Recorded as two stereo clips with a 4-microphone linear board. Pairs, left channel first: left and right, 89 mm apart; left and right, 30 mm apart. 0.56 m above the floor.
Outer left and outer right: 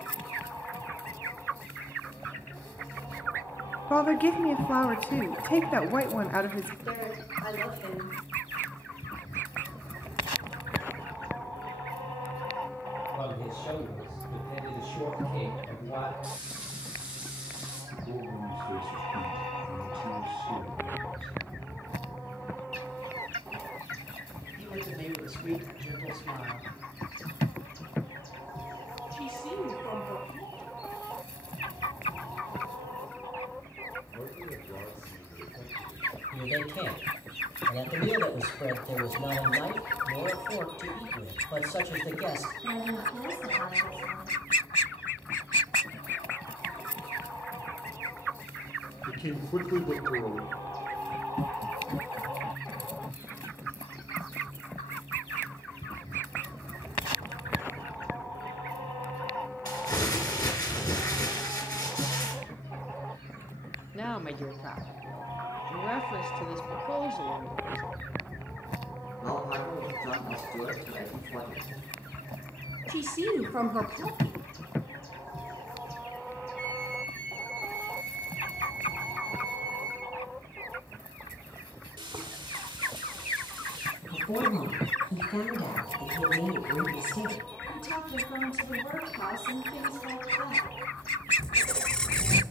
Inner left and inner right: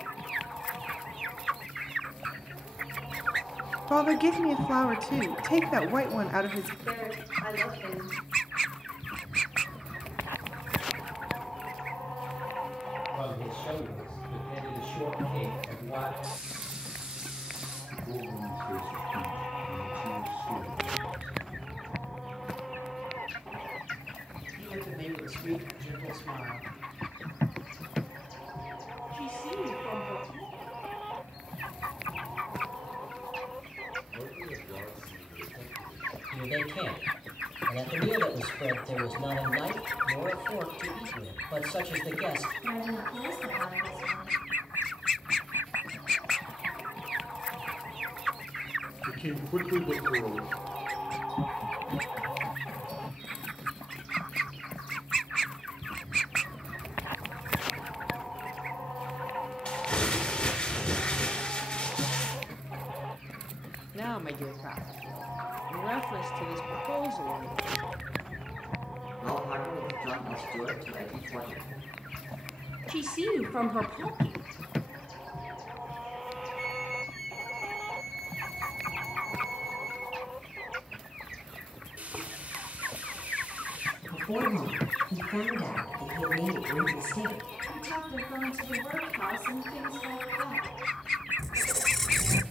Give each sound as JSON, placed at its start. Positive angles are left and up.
{"t": 3.9, "sound": "a woman speaking", "side_deg": 20, "distance_m": 0.6}
{"t": 6.8, "sound": "a woman speaking", "side_deg": 65, "distance_m": 2.5}
{"t": 13.2, "sound": "a man speaking", "side_deg": 40, "distance_m": 3.5}
{"t": 16.2, "sound": "frying", "side_deg": -15, "distance_m": 7.5}
{"t": 17.9, "sound": "a man speaking", "side_deg": -65, "distance_m": 7.5}
{"t": 24.6, "sound": "a man speaking", "side_deg": -10, "distance_m": 2.5}
{"t": 29.1, "sound": "a woman speaking", "side_deg": 80, "distance_m": 7.0}
{"t": 34.1, "sound": "a man speaking", "side_deg": 30, "distance_m": 1.7}
{"t": 36.3, "sound": "a man speaking", "side_deg": 35, "distance_m": 2.5}
{"t": 42.6, "sound": "a woman speaking", "side_deg": 15, "distance_m": 4.5}
{"t": 49.1, "sound": "a man speaking", "side_deg": 45, "distance_m": 2.0}
{"t": 59.6, "sound": "crumpling", "side_deg": 45, "distance_m": 3.0}
{"t": 63.9, "sound": "a woman speaking", "side_deg": 10, "distance_m": 0.8}
{"t": 69.2, "sound": "a man speaking", "side_deg": 45, "distance_m": 4.5}
{"t": 72.9, "sound": "a woman speaking", "side_deg": -30, "distance_m": 1.0}
{"t": 76.6, "sound": "a flute", "side_deg": 10, "distance_m": 3.5}
{"t": 82.0, "sound": "frying", "side_deg": -65, "distance_m": 1.5}
{"t": 84.0, "sound": "a woman speaking", "side_deg": 70, "distance_m": 5.0}
{"t": 87.7, "sound": "a woman speaking", "side_deg": 75, "distance_m": 6.0}
{"t": 91.4, "sound": "a squeak", "side_deg": 10, "distance_m": 0.6}